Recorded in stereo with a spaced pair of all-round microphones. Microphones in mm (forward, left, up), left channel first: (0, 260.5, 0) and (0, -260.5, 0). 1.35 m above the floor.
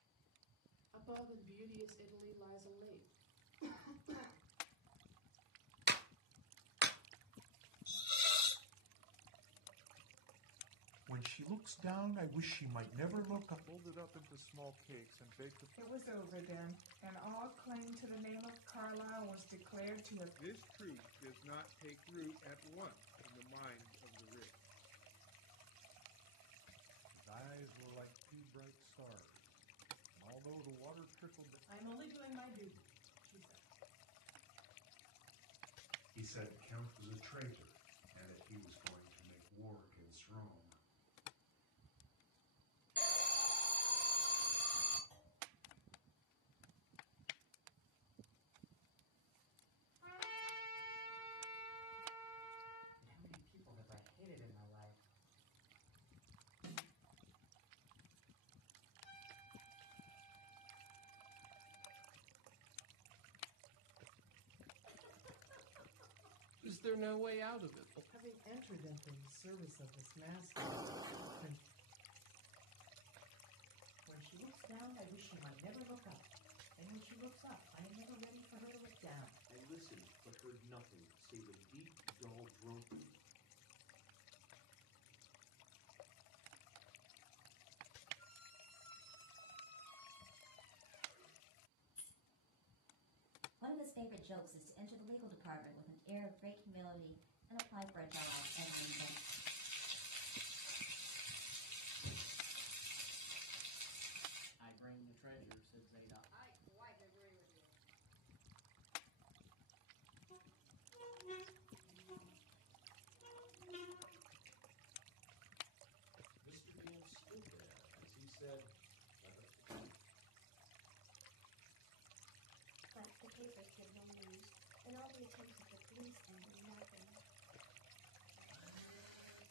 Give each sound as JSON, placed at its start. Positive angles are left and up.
{"t": 0.9, "sound": "a woman speaking", "side_deg": -35, "distance_m": 1.9}
{"t": 3.6, "sound": "a cough", "side_deg": -30, "distance_m": 1.7}
{"t": 5.9, "sound": "a clap", "side_deg": -20, "distance_m": 0.6}
{"t": 7.9, "sound": "a hiss", "side_deg": 45, "distance_m": 0.7}
{"t": 11.1, "sound": "a man speaking", "side_deg": -55, "distance_m": 0.7}
{"t": 13.7, "sound": "a man speaking", "side_deg": -5, "distance_m": 0.5}
{"t": 15.8, "sound": "a woman speaking", "side_deg": -65, "distance_m": 1.4}
{"t": 20.4, "sound": "a man speaking", "side_deg": 20, "distance_m": 0.5}
{"t": 27.1, "sound": "a man speaking", "side_deg": -60, "distance_m": 0.6}
{"t": 31.7, "sound": "a woman speaking", "side_deg": -55, "distance_m": 3.0}
{"t": 36.1, "sound": "a man speaking", "side_deg": -30, "distance_m": 3.0}
{"t": 43.0, "sound": "an alarm", "side_deg": 20, "distance_m": 1.0}
{"t": 45.1, "sound": "a clunk", "side_deg": -40, "distance_m": 3.0}
{"t": 50.0, "sound": "a trumpet", "side_deg": 30, "distance_m": 3.5}
{"t": 53.0, "sound": "a man speaking", "side_deg": -5, "distance_m": 4.0}
{"t": 56.6, "sound": "a snare drum", "side_deg": -30, "distance_m": 3.0}
{"t": 59.0, "sound": "a trumpet", "side_deg": 10, "distance_m": 3.0}
{"t": 64.8, "sound": "a giggle", "side_deg": -25, "distance_m": 2.5}
{"t": 66.6, "sound": "a woman speaking", "side_deg": -75, "distance_m": 0.7}
{"t": 68.1, "sound": "a woman speaking", "side_deg": -15, "distance_m": 1.2}
{"t": 70.6, "sound": "an explosion", "side_deg": -10, "distance_m": 0.6}
{"t": 74.1, "sound": "a man speaking", "side_deg": -85, "distance_m": 1.8}
{"t": 79.5, "sound": "a man speaking", "side_deg": 0, "distance_m": 4.0}
{"t": 82.9, "sound": "knocking", "side_deg": -40, "distance_m": 2.0}
{"t": 88.2, "sound": "a squeak", "side_deg": 0, "distance_m": 4.0}
{"t": 92.0, "sound": "keys jangling", "side_deg": 25, "distance_m": 0.8}
{"t": 93.6, "sound": "a woman speaking", "side_deg": -50, "distance_m": 1.3}
{"t": 98.1, "sound": "frying", "side_deg": -35, "distance_m": 1.9}
{"t": 104.6, "sound": "a man speaking", "side_deg": 50, "distance_m": 2.5}
{"t": 106.3, "sound": "a woman speaking", "side_deg": -5, "distance_m": 4.5}
{"t": 110.3, "sound": "a squeak", "side_deg": 15, "distance_m": 0.6}
{"t": 114.5, "sound": "a finger snap", "side_deg": -20, "distance_m": 1.2}
{"t": 116.4, "sound": "a man speaking", "side_deg": -75, "distance_m": 3.5}
{"t": 119.7, "sound": "a gunshot", "side_deg": -5, "distance_m": 1.1}
{"t": 123.0, "sound": "a woman speaking", "side_deg": -85, "distance_m": 1.5}
{"t": 128.4, "sound": "a blender", "side_deg": -55, "distance_m": 1.5}